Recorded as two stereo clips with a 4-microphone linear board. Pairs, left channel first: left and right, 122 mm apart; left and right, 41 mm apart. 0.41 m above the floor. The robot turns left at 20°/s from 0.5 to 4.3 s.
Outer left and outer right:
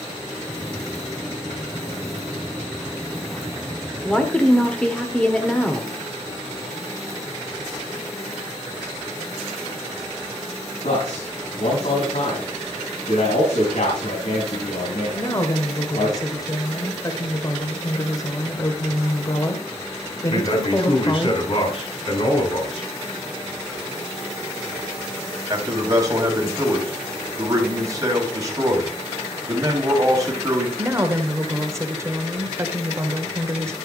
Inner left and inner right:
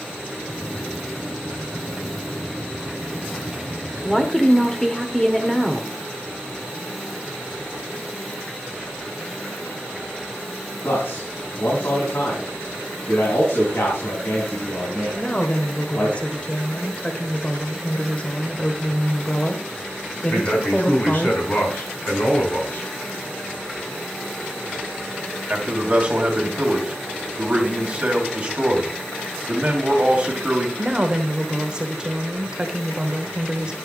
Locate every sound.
4.0 s a woman speaking: 10° left (ahead or behind), 1.5 m
10.8 s a man speaking: 70° left (ahead or behind), 4 m
15.2 s a woman speaking: 30° left (ahead or behind), 1.2 m
20.3 s a man speaking: 50° left (ahead or behind), 4.5 m
25.5 s a man speaking: 30° right (ahead or behind), 3 m
30.8 s a woman speaking: 25° right (ahead or behind), 1.3 m